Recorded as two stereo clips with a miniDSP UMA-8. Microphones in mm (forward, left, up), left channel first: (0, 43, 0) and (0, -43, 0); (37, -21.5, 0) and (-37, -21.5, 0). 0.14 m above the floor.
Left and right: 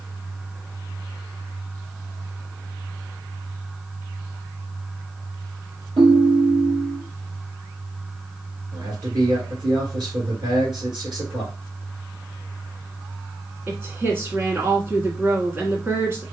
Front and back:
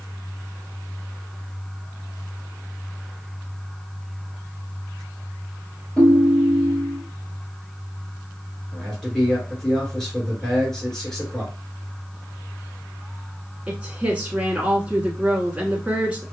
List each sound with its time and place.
6.0 s a ringtone: 75° right, 1.8 m
8.7 s a man speaking: 85° right, 2 m
13.7 s a woman speaking: 125° right, 1.3 m